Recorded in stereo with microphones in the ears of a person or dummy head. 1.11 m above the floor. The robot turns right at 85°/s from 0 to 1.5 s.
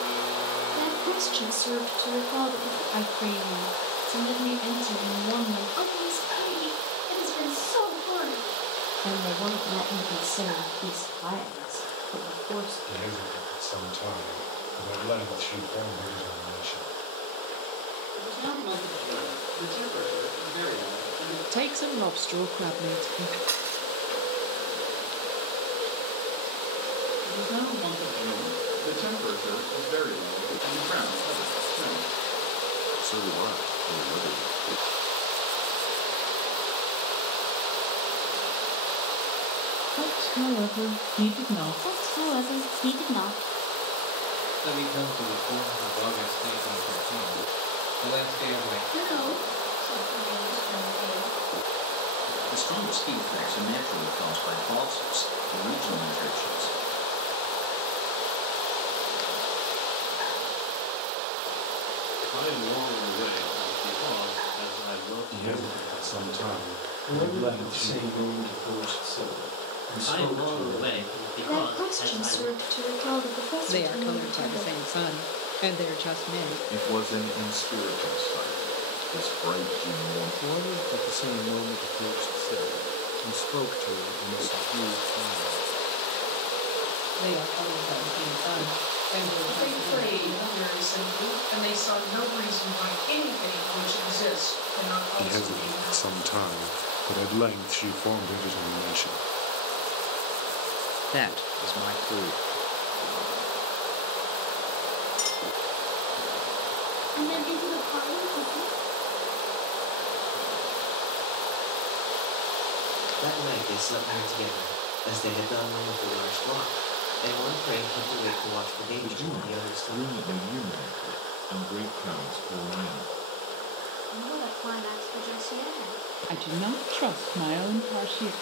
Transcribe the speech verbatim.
That question served to recall the I pray you to let me enter in one way. Oh, please, please. It has been so hard. And they won't let me be saying peace violence, but will force me. It hesitated some time, but at length she formed her determination. It was not long ago. The temperature was very high. Take some lobster or crab meat. It was now the month of June. The temperature was very low, and the ground covered with snow. So do I, in the weather. But, however, he did not. But, however, he did not. Let me come to the fourth of August, nineteen thirteen. The last day of my... Hello. The strongest heat effects are naturally caused by pulses and regional infections. I am long away because, as I wrote the hesitated some time, and left the same room to forced syllable. I am long away because, that question served to recall the professor. They are colored by the same sun, and they're just men. It was an inspiriting sight. This bright June morning. Wandered at the same moment the forced syllable, and spoke to her in a subdued tone. They are colored by the same sun. And they prayed very simply, and they saw no reason why anything which exists cannot also be. He hesitated some time, but at length she formed her determination. That is my clue. And then into the parlor. That night they slept near together, as they had done with the large flock. And one prayed kept awake to watch the danger while the others slept. Brilliant and human, and great crowds pour in. What a climax for Josiah. I do not trust my own partiality.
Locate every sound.
0.7 s a woman speaking: 80° right, 2 m; by 2.8 s 15° right, 2 m
2.9 s a woman speaking: 40° left (ahead or behind), 2.0 m
5.8 s a woman speaking: 85° left, 3.5 m
9.0 s a woman speaking: 10° right (ahead or behind), 1.7 m
12.9 s a man speaking: 50° left (ahead or behind), 4 m
18.1 s a man speaking: 35° right (ahead or behind), 4.5 m
21.5 s a woman speaking: 50° right (ahead or behind), 0.5 m
23.5 s dishes clattering: 10° right (ahead or behind), 0.6 m
27.2 s a man speaking: 50° right (ahead or behind), 1.8 m
33.0 s a man speaking: 65° left (ahead or behind), 1.3 m
40.0 s a woman speaking: 5° left (ahead or behind), 1.0 m
41.8 s a woman speaking: 35° left (ahead or behind), 0.9 m
44.6 s a man speaking: 50° left (ahead or behind), 2.5 m
48.9 s a woman speaking: 65° left (ahead or behind), 4.5 m
52.5 s a man speaking: 60° left (ahead or behind), 1.8 m
62.2 s a man speaking: 65° left (ahead or behind), 1.9 m
65.3 s a man speaking: 30° right (ahead or behind), 1.9 m
67.1 s a man speaking: 60° left (ahead or behind), 3.5 m
70.0 s a man speaking: 80° left, 3 m
71.5 s a woman speaking: 10° left (ahead or behind), 1.9 m
73.7 s a woman speaking: 50° left (ahead or behind), 0.7 m
76.7 s a man speaking: 25° left (ahead or behind), 1.3 m
80.4 s a man speaking: 55° left (ahead or behind), 0.7 m
87.2 s a woman speaking: 60° left (ahead or behind), 4 m
89.5 s a woman speaking: 65° left (ahead or behind), 4.5 m
95.2 s a man speaking: 70° left (ahead or behind), 0.7 m
101.1 s a man speaking: 40° left (ahead or behind), 0.6 m
105.2 s a clink: 70° left (ahead or behind), 3.5 m
107.1 s a woman speaking: 55° left (ahead or behind), 4 m
113.2 s a man speaking: 80° left, 3.5 m
119.0 s a man speaking: 5° right (ahead or behind), 0.7 m
124.1 s a woman speaking: 65° right (ahead or behind), 0.8 m
126.3 s a woman speaking: 30° right (ahead or behind), 0.5 m